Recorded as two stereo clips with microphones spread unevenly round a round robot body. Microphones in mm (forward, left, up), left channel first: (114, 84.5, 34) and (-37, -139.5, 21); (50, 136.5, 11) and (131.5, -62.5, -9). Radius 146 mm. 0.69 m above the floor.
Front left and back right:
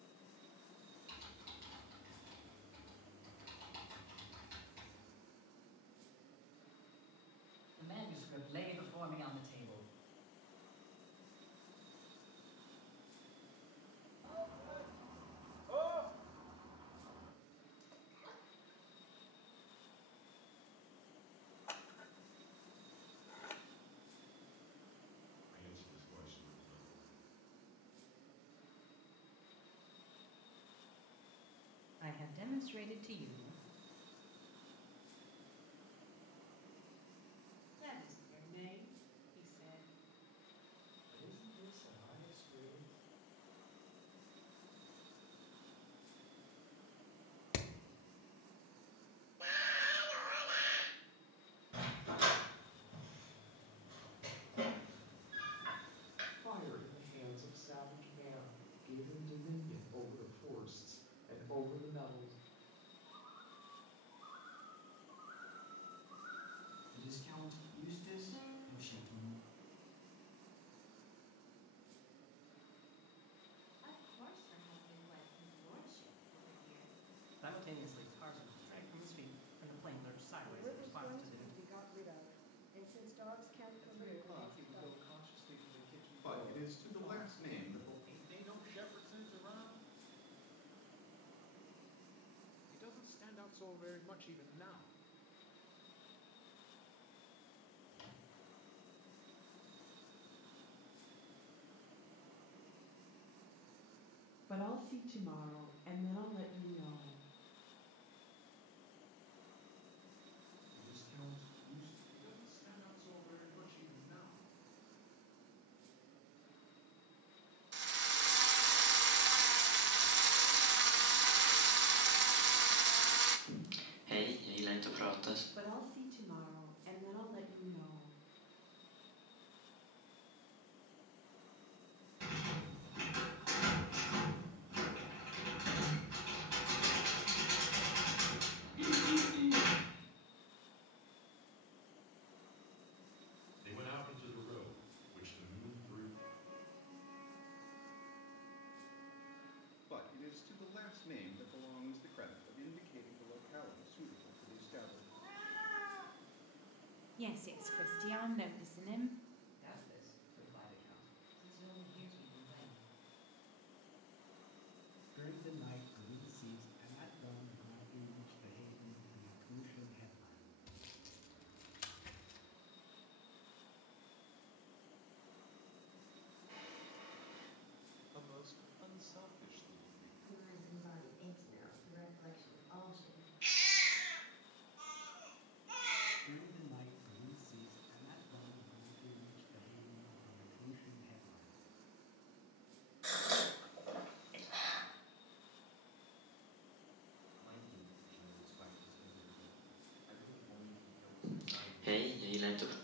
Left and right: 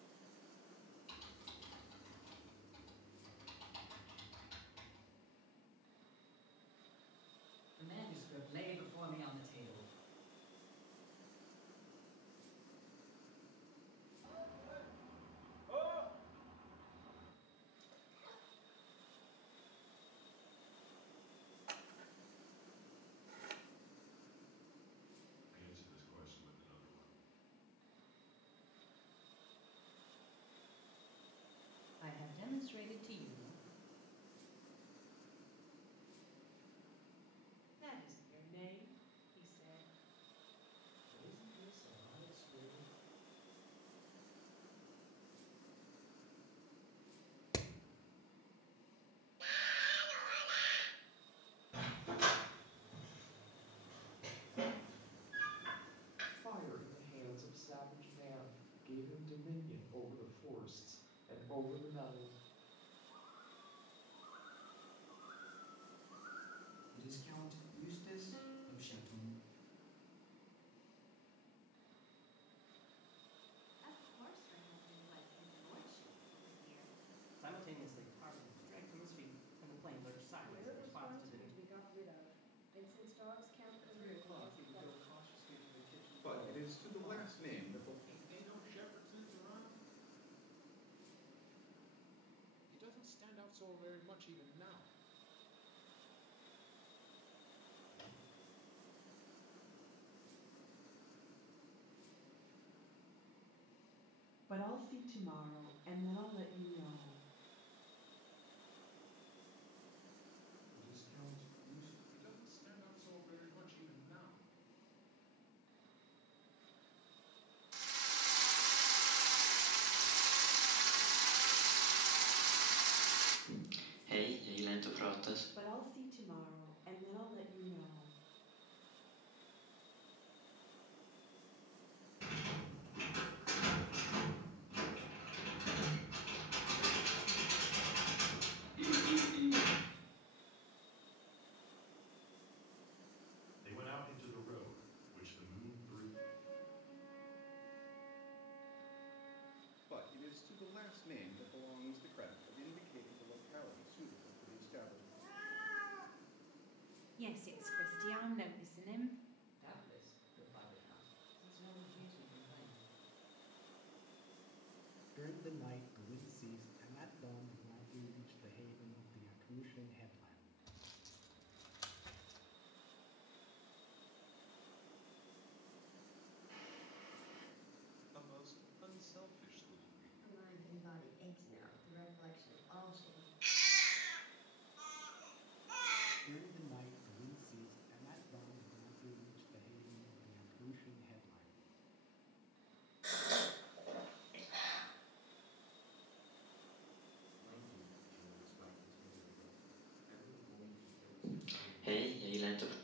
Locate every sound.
1.1 s typing on a keyboard: 175° left, 3 m
7.8 s a man speaking: 120° right, 3 m
14.2 s a shout: 70° right, 0.8 m
17.8 s a splash: 100° right, 2 m
21.7 s scissors: 25° right, 0.6 m
25.5 s a man speaking: 155° left, 3.5 m
32.0 s a man speaking: straight behind, 0.8 m
37.8 s a woman speaking: 165° left, 1.6 m
41.1 s a man speaking: 140° right, 4 m
47.5 s hammering: 35° left, 0.6 m
49.4 s a shout: 45° right, 0.9 m
51.7 s a dog barking: 160° right, 2.5 m
56.4 s a woman speaking: 170° right, 2.5 m
63.0 s a bird: 135° right, 3.5 m
66.9 s a man speaking: 80° left, 1.9 m
68.3 s a piano: 160° left, 1.5 m
73.8 s a woman speaking: 135° left, 3 m
77.4 s a man speaking: 140° right, 1.1 m
80.5 s a woman speaking: 100° right, 1.1 m
83.8 s a man speaking: 165° left, 1.2 m
86.2 s a man speaking: 80° left, 1.4 m
88.1 s a man speaking: 100° right, 1.5 m
92.7 s a man speaking: 30° right, 0.8 m
97.9 s a microwave: 80° left, 1.5 m
104.5 s a woman speaking: 140° left, 1.2 m
110.7 s a man speaking: 115° right, 2.0 m
112.1 s a man speaking: 130° left, 2.5 m
117.7 s a drill: 90° right, 0.5 m
123.5 s singing: 85° right, 1.1 m
125.5 s a woman speaking: 165° right, 1.3 m
132.2 s a rattle: 150° right, 3 m
138.8 s throat clearing: 80° right, 2 m
143.6 s a man speaking: 165° right, 3.5 m
146.1 s a flute: 170° left, 1.6 m
149.9 s a man speaking: 100° left, 0.9 m
155.1 s a cat meowing: 155° right, 0.9 m
157.2 s a woman speaking: 75° right, 0.8 m
159.6 s a man speaking: 175° left, 2.5 m
165.2 s a man speaking: 60° left, 0.9 m
170.7 s sawing: 45° left, 0.6 m
176.5 s a drawer: 110° right, 4 m
178.1 s a man speaking: 140° right, 0.7 m
180.2 s a woman speaking: 120° left, 2.5 m
183.4 s a baby crying: 75° right, 1.7 m
186.2 s a man speaking: 45° left, 1.1 m
193.0 s a gasp: 125° right, 2.5 m
197.4 s a man speaking: 120° right, 2.5 m
201.2 s singing: straight behind, 0.8 m